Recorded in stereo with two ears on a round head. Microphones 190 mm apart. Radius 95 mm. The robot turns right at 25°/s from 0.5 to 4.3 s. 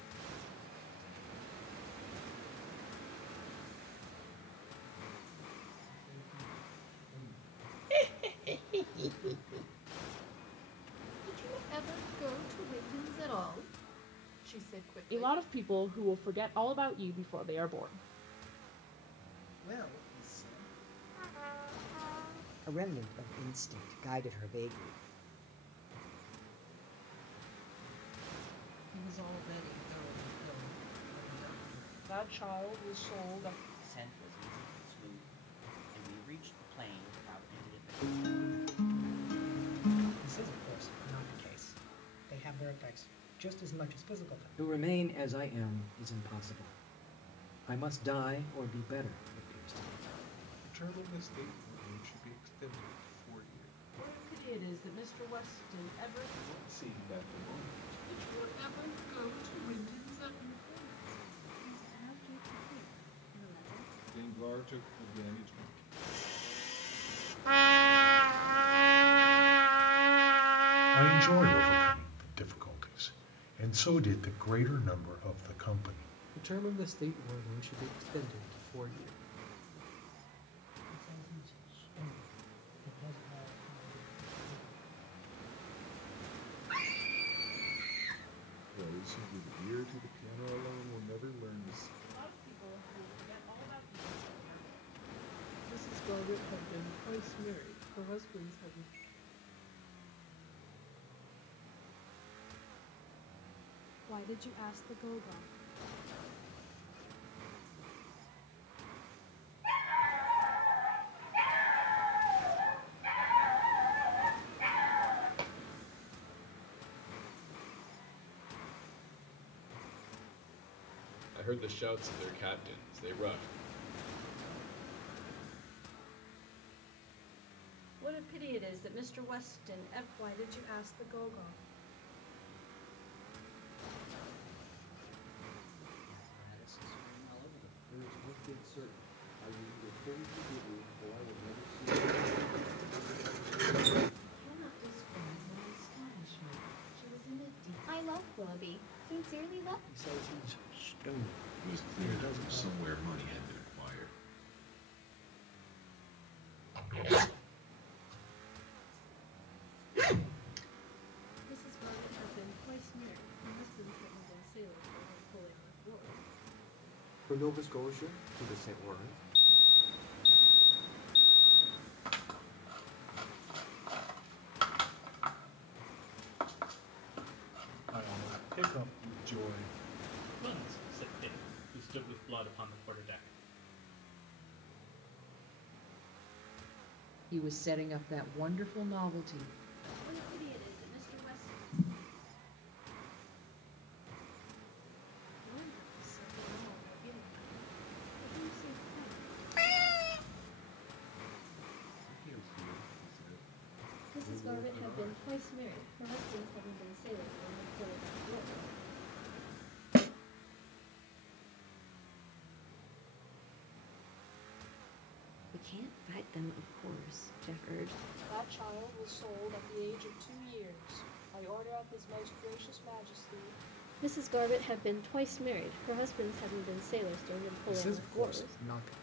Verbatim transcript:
Did you ever go to Wayton's at all? She said quickly. A lot of people who will forget all about you before they are born. Well, he said. A remnant of instinct guided her vaguely. He was already thoroughly ill when the doctor. That child was sold. The descent was easy and smooth, and we reached the plane without any advance. This is, of course, not the case. They have their effects just as much as physical things. To remain as I am is impossible. I must die or be better, it appears to me. The term of the state warning should be extended to four years. What a pity it is that Mister Weston ever... Won't seem at the moment. Did you ever go to Winton's at... In the format, as after prepare in a letter. Dengar took the damage with... I enjoy overcoming the difficulties, and so did the greater number of the company. The term of the state warning should be extended to four years. He says he's stupid and doesn't know how to improve. Those who give ear to the piano alone will never learn to sing. A lot of people who will forget all about you before they are born. Missus Doggett had been twice married. Her husbands had... Why did you ask the Goga? I heard the shouts of their captains. They rushed. What a pity it is that Mister Weston... Why did you ask the Goga? The apparatus is spraying all over them. There is one thing certain. I will either fully forgive you, or I will never see you again. I cannot describe my astonishment. She was in a deep... I love Willoughby. Sincerely love... He says he's stupid. It was clear that from somewhere money had been acquired. Missus Garbutt had been twice married. Her husbands having been sailors during the Napoleonic Wars. From Nova Scotia to the Saint Lawrence. I almost hiccuped with joy. Runs, said Finn, who stood with blood upon the quarterdeck. He was setting up that wonderful novelty. What a pity it is that Mister West... One of us settle it all by getting money. But who saved Penn? I can't see him, he said. Missus No Garbutt had been I. twice married, her husbands having been sailors during the Napoleonic Wars. We can't fight them, of course, Jeff urged. That child was sold at the age of two years, by order of His Most Gracious Majesty. Missus Garbutt had been twice married, her husbands having been sailors during the Napoleonic Wars. This is, of course, Wars. not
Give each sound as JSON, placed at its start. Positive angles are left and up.
{"t": 5.9, "sound": "a man speaking", "side_deg": -15, "distance_m": 10.0}
{"t": 7.9, "sound": "laughter", "side_deg": -35, "distance_m": 1.8}
{"t": 11.3, "sound": "a woman speaking", "side_deg": 0, "distance_m": 2.0}
{"t": 15.1, "sound": "a woman speaking", "side_deg": -20, "distance_m": 0.7}
{"t": 19.6, "sound": "a man speaking", "side_deg": 40, "distance_m": 3.0}
{"t": 21.1, "sound": "a trumpet", "side_deg": -5, "distance_m": 1.2}
{"t": 22.7, "sound": "a man speaking", "side_deg": -15, "distance_m": 0.8}
{"t": 28.9, "sound": "a woman speaking", "side_deg": -65, "distance_m": 3.0}
{"t": 32.1, "sound": "a woman speaking", "side_deg": 10, "distance_m": 1.7}
{"t": 33.7, "sound": "a man speaking", "side_deg": -10, "distance_m": 2.5}
{"t": 38.0, "sound": "a guitar", "side_deg": 85, "distance_m": 0.9}
{"t": 40.2, "sound": "a man speaking", "side_deg": 50, "distance_m": 2.0}
{"t": 44.6, "sound": "a man speaking", "side_deg": 15, "distance_m": 1.0}
{"t": 50.6, "sound": "a man speaking", "side_deg": 45, "distance_m": 2.0}
{"t": 54.0, "sound": "a woman speaking", "side_deg": 20, "distance_m": 3.0}
{"t": 56.4, "sound": "a man speaking", "side_deg": 10, "distance_m": 10.0}
{"t": 58.1, "sound": "a woman speaking", "side_deg": 60, "distance_m": 5.5}
{"t": 60.4, "sound": "a woman speaking", "side_deg": 45, "distance_m": 3.5}
{"t": 64.1, "sound": "a man speaking", "side_deg": 30, "distance_m": 4.5}
{"t": 65.9, "sound": "a blender", "side_deg": 30, "distance_m": 0.8}
{"t": 67.5, "sound": "a trumpet", "side_deg": -65, "distance_m": 1.2}
{"t": 70.9, "sound": "a man speaking", "side_deg": 60, "distance_m": 2.0}
{"t": 76.3, "sound": "a man speaking", "side_deg": -20, "distance_m": 1.6}
{"t": 80.9, "sound": "a man speaking", "side_deg": -25, "distance_m": 9.0}
{"t": 86.7, "sound": "a scream", "side_deg": -55, "distance_m": 3.0}
{"t": 88.7, "sound": "a man speaking", "side_deg": -50, "distance_m": 1.5}
{"t": 92.0, "sound": "a woman speaking", "side_deg": -50, "distance_m": 7.5}
{"t": 95.7, "sound": "a woman speaking", "side_deg": 35, "distance_m": 1.9}
{"t": 98.9, "sound": "a microwave", "side_deg": -50, "distance_m": 3.5}
{"t": 104.1, "sound": "a woman speaking", "side_deg": 25, "distance_m": 1.0}
{"t": 109.6, "sound": "a dog barking", "side_deg": -30, "distance_m": 3.5}
{"t": 115.4, "sound": "dishes clattering", "side_deg": -20, "distance_m": 0.7}
{"t": 121.3, "sound": "a man speaking", "side_deg": -35, "distance_m": 2.0}
{"t": 128.0, "sound": "a woman speaking", "side_deg": -45, "distance_m": 1.8}
{"t": 130.2, "sound": "a woman speaking", "side_deg": 50, "distance_m": 2.0}
{"t": 136.1, "sound": "a man speaking", "side_deg": 50, "distance_m": 5.0}
{"t": 137.9, "sound": "a man speaking", "side_deg": 0, "distance_m": 8.0}
{"t": 141.9, "sound": "a sliding door", "side_deg": -50, "distance_m": 0.5}
{"t": 144.2, "sound": "a woman speaking", "side_deg": -40, "distance_m": 9.0}
{"t": 147.9, "sound": "a woman speaking", "side_deg": -10, "distance_m": 3.5}
{"t": 149.9, "sound": "a man speaking", "side_deg": 35, "distance_m": 1.2}
{"t": 151.6, "sound": "a man speaking", "side_deg": -60, "distance_m": 4.0}
{"t": 156.8, "sound": "a zipper", "side_deg": -50, "distance_m": 1.5}
{"t": 161.5, "sound": "a woman speaking", "side_deg": 30, "distance_m": 5.5}
{"t": 167.3, "sound": "a man speaking", "side_deg": 15, "distance_m": 1.1}
{"t": 169.3, "sound": "a fire alarm", "side_deg": 25, "distance_m": 2.5}
{"t": 172.1, "sound": "scissors", "side_deg": -25, "distance_m": 1.1}
{"t": 177.9, "sound": "a man speaking", "side_deg": -50, "distance_m": 2.5}
{"t": 180.4, "sound": "a man speaking", "side_deg": -30, "distance_m": 5.5}
{"t": 187.3, "sound": "a woman speaking", "side_deg": -50, "distance_m": 1.9}
{"t": 190.0, "sound": "a woman speaking", "side_deg": -60, "distance_m": 8.0}
{"t": 191.7, "sound": "a thud", "side_deg": 5, "distance_m": 7.0}
{"t": 195.4, "sound": "a woman speaking", "side_deg": 50, "distance_m": 4.5}
{"t": 199.3, "sound": "a cat meowing", "side_deg": 65, "distance_m": 0.7}
{"t": 202.1, "sound": "a man speaking", "side_deg": 70, "distance_m": 4.0}
{"t": 204.1, "sound": "a woman speaking", "side_deg": -30, "distance_m": 7.5}
{"t": 209.9, "sound": "a snare drum", "side_deg": -45, "distance_m": 0.6}
{"t": 215.5, "sound": "a woman speaking", "side_deg": -40, "distance_m": 1.1}
{"t": 218.3, "sound": "a woman speaking", "side_deg": -20, "distance_m": 2.0}
{"t": 224.0, "sound": "a woman speaking", "side_deg": -30, "distance_m": 0.8}
{"t": 227.7, "sound": "a man speaking", "side_deg": 50, "distance_m": 1.2}